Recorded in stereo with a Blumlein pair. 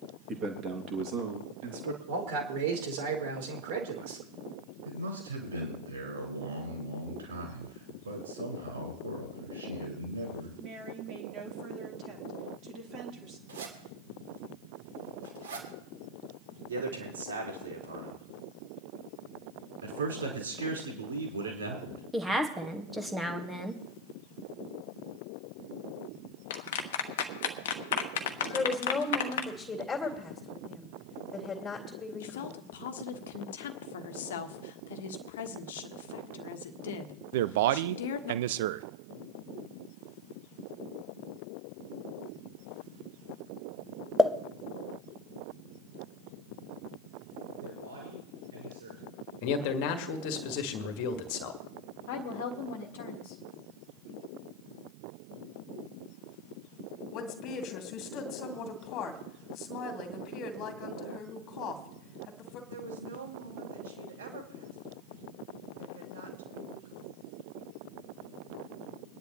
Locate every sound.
0.3 s a man speaking: 20° right, 2.5 m; by 2.0 s 55° right, 3 m
2.1 s a man speaking: 55° right, 3.5 m
4.8 s a man speaking: 70° right, 5.5 m
10.6 s a woman speaking: 30° right, 2.5 m
13.5 s a zipper: 65° right, 3 m
16.7 s a man speaking: 70° right, 4 m
19.8 s a man speaking: 70° right, 5 m
22.1 s a woman speaking: 5° right, 1.8 m
26.5 s a clap: 55° left, 1.3 m
28.5 s a woman speaking: 20° left, 3 m
32.2 s a woman speaking: 60° left, 1.5 m
37.3 s a man speaking: 55° right, 0.6 m
44.2 s a pop: 10° left, 0.7 m
47.6 s a man speaking: 70° right, 5.5 m
49.4 s a man speaking: 45° left, 1.8 m
52.1 s a woman speaking: 50° left, 1.7 m
57.1 s a woman speaking: 35° left, 2.5 m
62.7 s a woman speaking: 65° right, 4.5 m